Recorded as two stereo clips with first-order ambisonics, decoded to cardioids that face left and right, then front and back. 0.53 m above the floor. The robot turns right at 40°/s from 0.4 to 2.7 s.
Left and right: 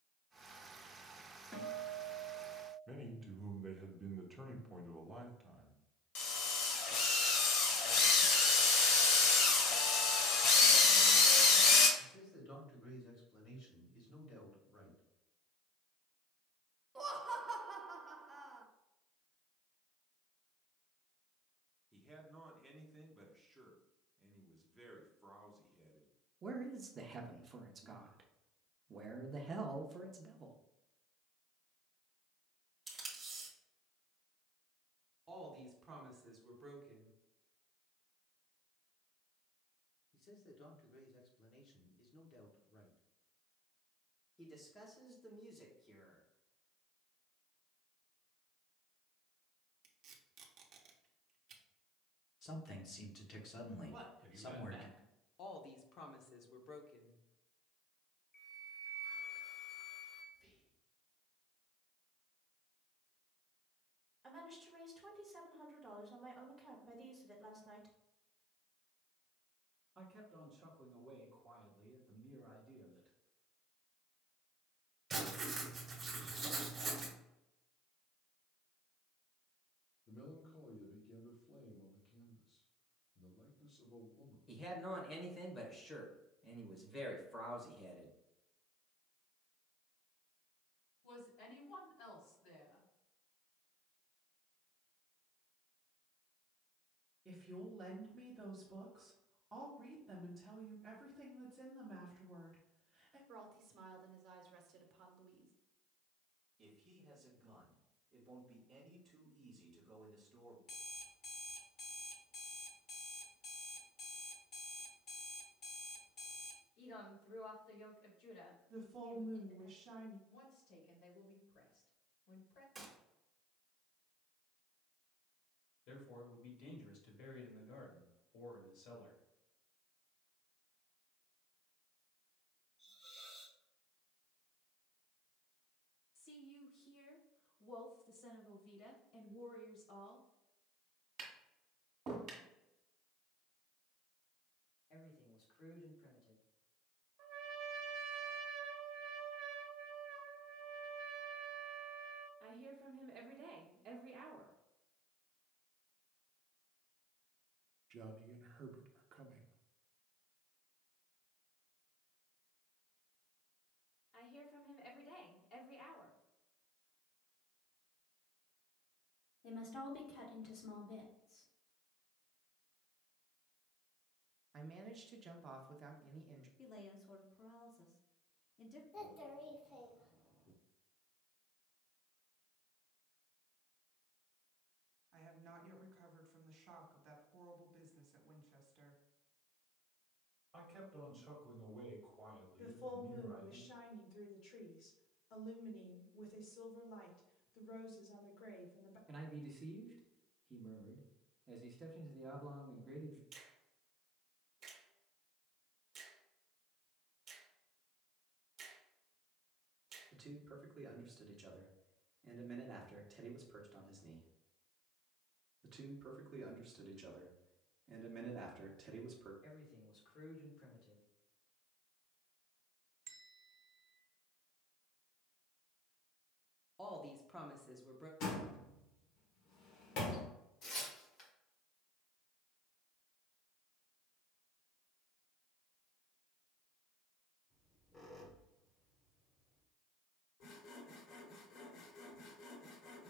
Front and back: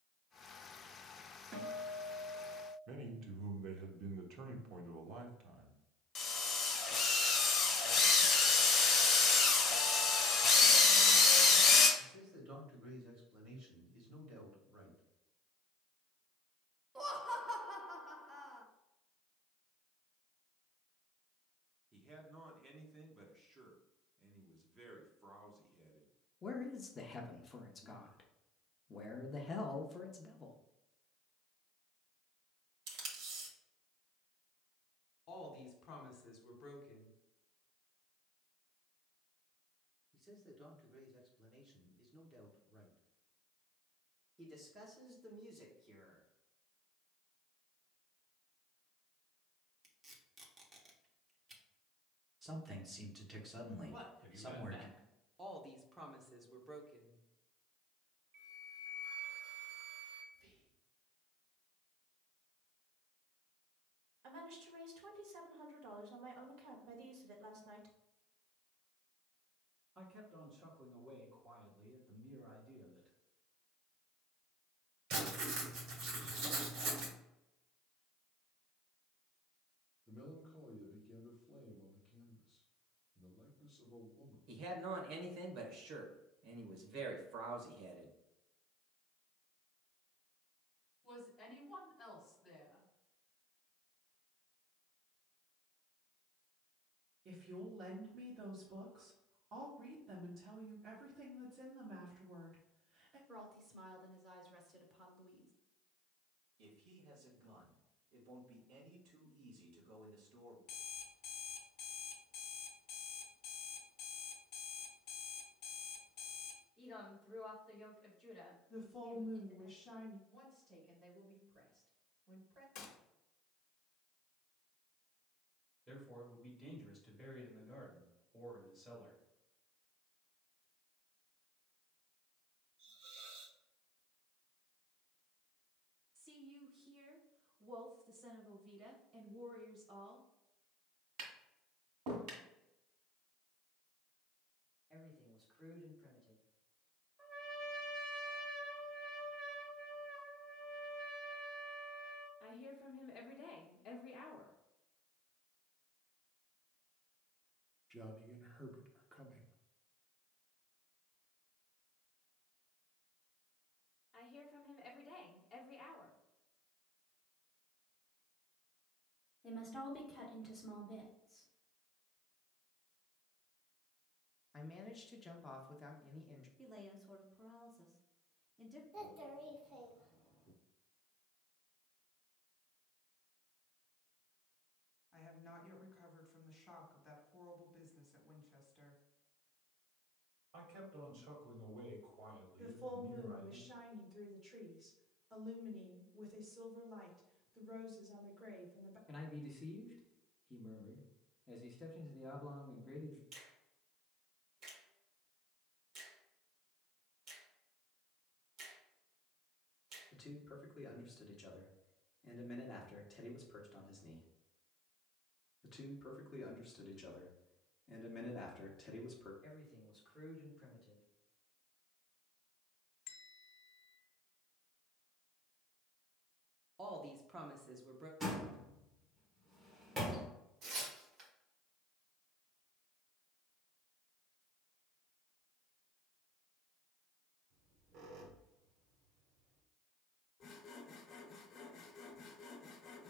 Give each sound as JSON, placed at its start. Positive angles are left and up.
{"t": 1.5, "sound": "a guitar", "azimuth_deg": 145, "distance_m": 1.3}
{"t": 2.9, "sound": "a man speaking", "azimuth_deg": -170, "distance_m": 1.0}
{"t": 6.2, "sound": "a drill", "azimuth_deg": 65, "distance_m": 1.2}
{"t": 12.0, "sound": "a man speaking", "azimuth_deg": 145, "distance_m": 2.5}
{"t": 16.9, "sound": "laughter", "azimuth_deg": -135, "distance_m": 0.6}
{"t": 21.9, "sound": "a man speaking", "azimuth_deg": -165, "distance_m": 0.8}
{"t": 26.4, "sound": "a man speaking", "azimuth_deg": -50, "distance_m": 0.7}
{"t": 32.9, "sound": "tape being pulled", "azimuth_deg": -170, "distance_m": 1.5}
{"t": 35.3, "sound": "a woman speaking", "azimuth_deg": -30, "distance_m": 1.6}
{"t": 40.1, "sound": "a man speaking", "azimuth_deg": 120, "distance_m": 1.2}
{"t": 44.4, "sound": "a man speaking", "azimuth_deg": 150, "distance_m": 1.2}
{"t": 49.8, "sound": "tape being pulled", "azimuth_deg": -115, "distance_m": 0.9}
{"t": 52.4, "sound": "a man speaking", "azimuth_deg": 115, "distance_m": 1.2}
{"t": 53.9, "sound": "a man speaking", "azimuth_deg": -130, "distance_m": 1.7}
{"t": 55.4, "sound": "a woman speaking", "azimuth_deg": 110, "distance_m": 0.9}
{"t": 58.3, "sound": "a flute", "azimuth_deg": 155, "distance_m": 1.4}
{"t": 60.3, "sound": "whispering", "azimuth_deg": -170, "distance_m": 1.8}
{"t": 64.2, "sound": "a woman speaking", "azimuth_deg": 180, "distance_m": 1.6}
{"t": 70.0, "sound": "a man speaking", "azimuth_deg": -155, "distance_m": 1.3}
{"t": 75.1, "sound": "writing", "azimuth_deg": -165, "distance_m": 2.0}
{"t": 80.1, "sound": "a man speaking", "azimuth_deg": 95, "distance_m": 1.2}
{"t": 84.5, "sound": "a man speaking", "azimuth_deg": 160, "distance_m": 1.5}
{"t": 91.0, "sound": "a woman speaking", "azimuth_deg": 75, "distance_m": 2.5}
{"t": 97.2, "sound": "a woman speaking", "azimuth_deg": -165, "distance_m": 1.3}
{"t": 103.3, "sound": "a woman speaking", "azimuth_deg": -120, "distance_m": 1.2}
{"t": 106.6, "sound": "a man speaking", "azimuth_deg": -175, "distance_m": 1.6}
{"t": 110.7, "sound": "an alarm clock", "azimuth_deg": 35, "distance_m": 0.9}
{"t": 116.8, "sound": "a woman speaking", "azimuth_deg": 95, "distance_m": 2.0}
{"t": 118.7, "sound": "a woman speaking", "azimuth_deg": -80, "distance_m": 1.5}
{"t": 120.3, "sound": "a woman speaking", "azimuth_deg": 115, "distance_m": 2.5}
{"t": 122.8, "sound": "a gunshot", "azimuth_deg": -5, "distance_m": 1.1}
{"t": 125.9, "sound": "a man speaking", "azimuth_deg": 100, "distance_m": 1.7}
{"t": 132.8, "sound": "a hiss", "azimuth_deg": 170, "distance_m": 1.6}
{"t": 136.2, "sound": "a woman speaking", "azimuth_deg": 130, "distance_m": 2.0}
{"t": 141.2, "sound": "tapping", "azimuth_deg": -150, "distance_m": 1.9}
{"t": 144.9, "sound": "a man speaking", "azimuth_deg": 95, "distance_m": 1.7}
{"t": 147.2, "sound": "a trumpet", "azimuth_deg": -105, "distance_m": 1.0}
{"t": 152.4, "sound": "a woman speaking", "azimuth_deg": -45, "distance_m": 1.0}
{"t": 157.9, "sound": "a man speaking", "azimuth_deg": -105, "distance_m": 0.8}
{"t": 164.1, "sound": "a woman speaking", "azimuth_deg": 65, "distance_m": 1.4}
{"t": 169.4, "sound": "a woman speaking", "azimuth_deg": 85, "distance_m": 1.7}
{"t": 174.5, "sound": "a man speaking", "azimuth_deg": -65, "distance_m": 0.7}
{"t": 176.6, "sound": "a woman speaking", "azimuth_deg": 95, "distance_m": 0.8}
{"t": 178.9, "sound": "a child speaking", "azimuth_deg": 145, "distance_m": 1.3}
{"t": 185.1, "sound": "a woman speaking", "azimuth_deg": -80, "distance_m": 1.3}
{"t": 190.5, "sound": "a man speaking", "azimuth_deg": -165, "distance_m": 2.0}
{"t": 192.6, "sound": "a woman speaking", "azimuth_deg": 115, "distance_m": 1.8}
{"t": 199.1, "sound": "a man speaking", "azimuth_deg": -60, "distance_m": 1.0}
{"t": 203.3, "sound": "a finger snap", "azimuth_deg": -145, "distance_m": 1.5}
{"t": 210.1, "sound": "a man speaking", "azimuth_deg": -55, "distance_m": 1.2}
{"t": 215.6, "sound": "a man speaking", "azimuth_deg": -55, "distance_m": 1.0}
{"t": 219.4, "sound": "a man speaking", "azimuth_deg": 110, "distance_m": 1.6}
{"t": 223.1, "sound": "a bell", "azimuth_deg": -50, "distance_m": 1.2}
{"t": 226.8, "sound": "a woman speaking", "azimuth_deg": 170, "distance_m": 0.7}
{"t": 228.2, "sound": "a door slam", "azimuth_deg": 105, "distance_m": 1.4}
{"t": 230.6, "sound": "tearing paper", "azimuth_deg": 135, "distance_m": 2.0}
{"t": 237.5, "sound": "a squeak", "azimuth_deg": 160, "distance_m": 1.1}
{"t": 240.4, "sound": "sawing", "azimuth_deg": 55, "distance_m": 1.1}